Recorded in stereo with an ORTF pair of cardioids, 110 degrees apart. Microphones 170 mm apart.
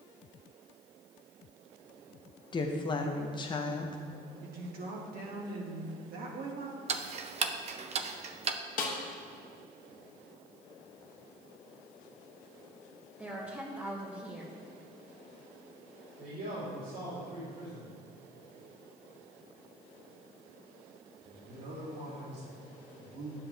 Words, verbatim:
Dear flattering child. Did you drop down in that way, Mom? There are ten thousand here. Hey, yo, we saw three prisoners. The other ones,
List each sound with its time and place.
2.5 s a woman speaking: 30° left, 0.7 m
4.4 s a woman speaking: 60° right, 1.9 m
6.9 s ticking: 40° right, 0.6 m
8.8 s a snare drum: 55° left, 1.4 m
13.2 s a woman speaking: 10° right, 1.1 m
16.2 s a man speaking: 65° right, 3 m
21.2 s a man speaking: 70° right, 2.5 m